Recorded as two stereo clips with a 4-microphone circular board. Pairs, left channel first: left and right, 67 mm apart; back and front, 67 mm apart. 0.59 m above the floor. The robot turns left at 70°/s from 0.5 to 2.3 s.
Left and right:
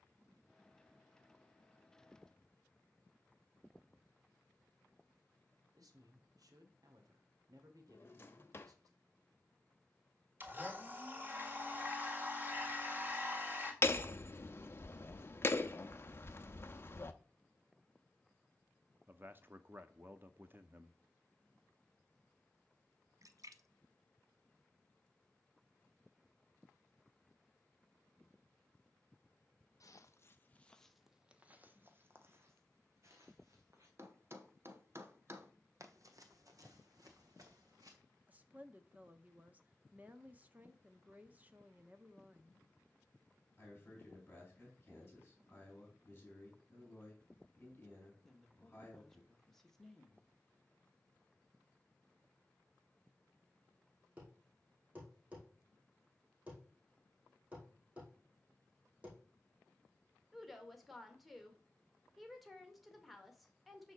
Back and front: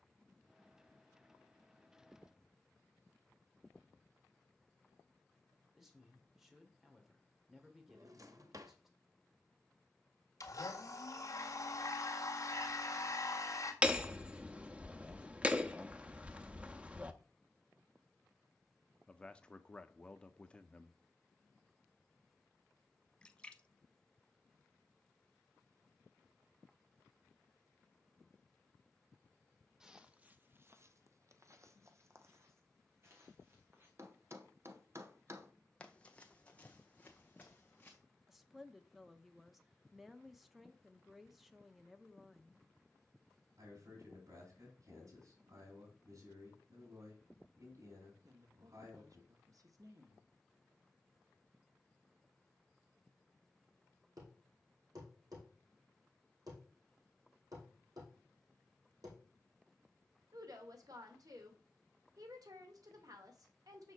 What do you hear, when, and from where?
5.8 s a man speaking: 85° right, 1.9 m
7.9 s a drawer: 30° left, 0.9 m
10.4 s a blender: 150° right, 1.7 m
13.8 s hammering: 60° left, 0.7 m
19.1 s a man speaking: 115° right, 0.7 m
23.2 s a splash: 110° right, 0.7 m
29.8 s footsteps: 80° left, 0.9 m; by 33.9 s 55° right, 2.5 m
34.0 s a thud: 45° right, 1.1 m
35.8 s running footsteps: 110° right, 1.0 m; by 38.0 s 115° right, 2.5 m
38.3 s a woman speaking: 85° right, 0.7 m
43.6 s a man speaking: 25° left, 4 m
48.2 s a woman speaking: 5° left, 1.3 m
54.2 s a thud: 25° right, 4 m
60.3 s a woman speaking: 5° right, 1.8 m